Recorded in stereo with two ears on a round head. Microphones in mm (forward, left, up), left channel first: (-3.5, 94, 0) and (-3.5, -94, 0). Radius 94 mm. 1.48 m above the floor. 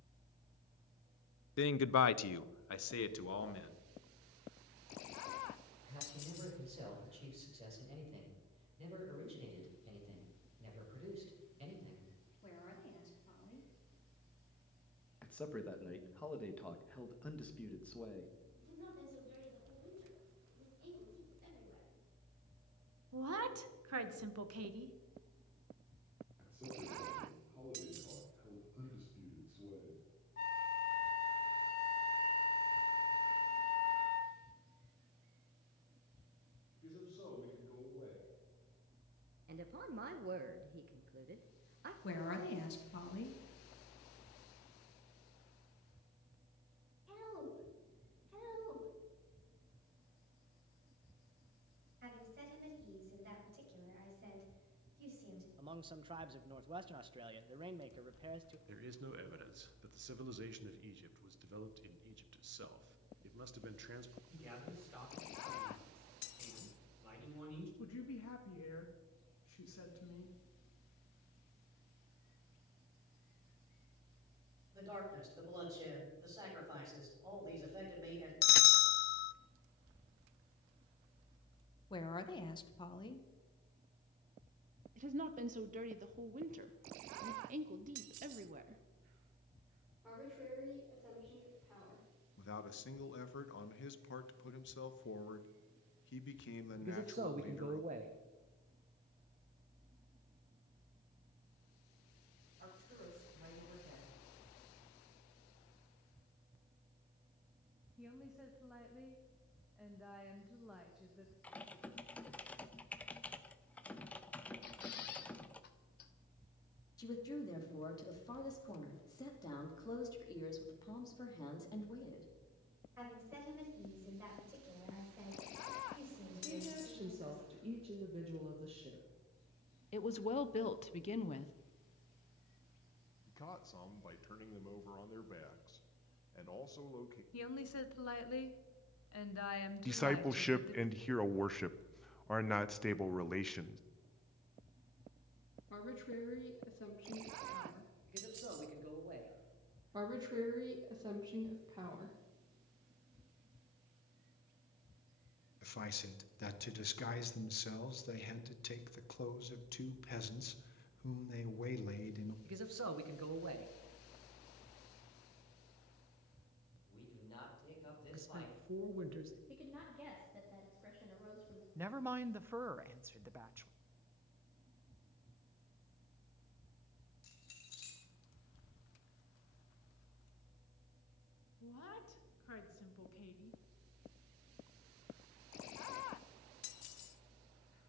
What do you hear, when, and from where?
1.6 s a man speaking: 60° left (ahead or behind), 0.6 m; by 3.7 s 65° left (ahead or behind), 1.3 m
5.8 s a man speaking: 30° right (ahead or behind), 6.5 m
12.4 s a woman speaking: 25° left (ahead or behind), 3.5 m
15.2 s a man speaking: 5° left (ahead or behind), 1.7 m
18.6 s a woman speaking: 45° right (ahead or behind), 6 m
23.1 s a woman speaking: 80° right, 1.4 m
26.4 s a man speaking: 10° right (ahead or behind), 4 m
30.4 s a flute: 45° left (ahead or behind), 2.5 m
36.8 s a man speaking: 25° left (ahead or behind), 4.5 m
39.5 s a woman speaking: 45° right (ahead or behind), 0.9 m
42.0 s a woman speaking: 55° left (ahead or behind), 2 m
47.1 s a woman speaking: 5° right (ahead or behind), 5.5 m
52.0 s a woman speaking: 50° right (ahead or behind), 7 m
55.6 s a man speaking: 25° right (ahead or behind), 0.8 m
58.7 s a man speaking: 55° right (ahead or behind), 1.3 m
64.3 s a man speaking: 10° right (ahead or behind), 9 m
67.8 s a man speaking: 80° left, 1.8 m
74.7 s a man speaking: 15° right (ahead or behind), 7.5 m
78.4 s a bell: 50° left (ahead or behind), 0.6 m
81.9 s a woman speaking: 20° left (ahead or behind), 1.4 m
85.0 s a woman speaking: 35° right (ahead or behind), 0.9 m
90.0 s a woman speaking: centre (ahead or behind), 6 m
92.4 s a man speaking: 60° left (ahead or behind), 1.2 m
96.8 s a man speaking: 35° right (ahead or behind), 1.0 m
102.6 s a woman speaking: 40° right (ahead or behind), 10 m
108.0 s a woman speaking: 5° right (ahead or behind), 1.6 m
111.4 s typing on a keyboard: 5° left (ahead or behind), 0.8 m
114.6 s a squeak: 50° left (ahead or behind), 1.3 m
117.0 s a woman speaking: 20° left (ahead or behind), 2.5 m
123.0 s a woman speaking: 10° right (ahead or behind), 7.5 m
126.4 s a woman speaking: 30° right (ahead or behind), 1.7 m
129.9 s a woman speaking: 30° left (ahead or behind), 0.8 m
133.3 s a man speaking: 20° left (ahead or behind), 1.0 m
137.3 s a woman speaking: 75° left (ahead or behind), 1.3 m
139.8 s a man speaking: centre (ahead or behind), 0.7 m
145.7 s a woman speaking: 60° left (ahead or behind), 2.5 m
148.1 s a man speaking: 40° right (ahead or behind), 3 m
149.9 s a woman speaking: 20° right (ahead or behind), 1.8 m
155.6 s a man speaking: 50° left (ahead or behind), 1.3 m
162.4 s a man speaking: 80° right, 1.5 m
166.8 s a man speaking: 20° left (ahead or behind), 6 m
168.1 s a woman speaking: 65° right (ahead or behind), 1.4 m
169.5 s a woman speaking: 5° right (ahead or behind), 3 m
171.8 s a woman speaking: 10° right (ahead or behind), 0.6 m
177.2 s keys jangling: 50° left (ahead or behind), 4.5 m
181.6 s a woman speaking: 75° left (ahead or behind), 1.7 m